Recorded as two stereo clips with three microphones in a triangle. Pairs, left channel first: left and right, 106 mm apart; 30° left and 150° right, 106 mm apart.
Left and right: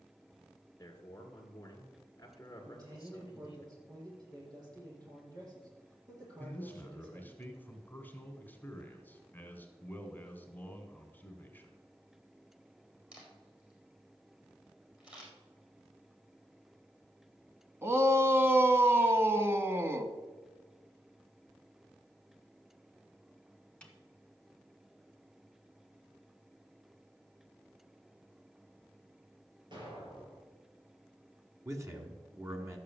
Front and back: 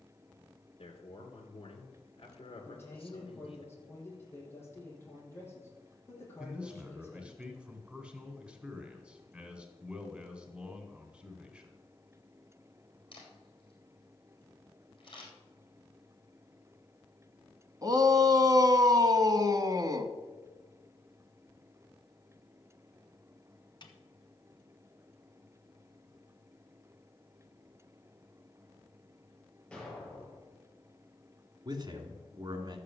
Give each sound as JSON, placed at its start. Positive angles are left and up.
{"t": 0.8, "sound": "a man speaking", "azimuth_deg": 30, "distance_m": 2.0}
{"t": 2.6, "sound": "a man speaking", "azimuth_deg": -40, "distance_m": 5.5}
{"t": 6.4, "sound": "a man speaking", "azimuth_deg": 140, "distance_m": 1.8}
{"t": 13.1, "sound": "a camera shutter", "azimuth_deg": -10, "distance_m": 4.0}
{"t": 17.8, "sound": "a shout", "azimuth_deg": -140, "distance_m": 1.3}
{"t": 23.8, "sound": "a snare drum", "azimuth_deg": 15, "distance_m": 1.6}
{"t": 29.7, "sound": "an explosion", "azimuth_deg": -50, "distance_m": 4.5}
{"t": 31.6, "sound": "a man speaking", "azimuth_deg": -135, "distance_m": 2.0}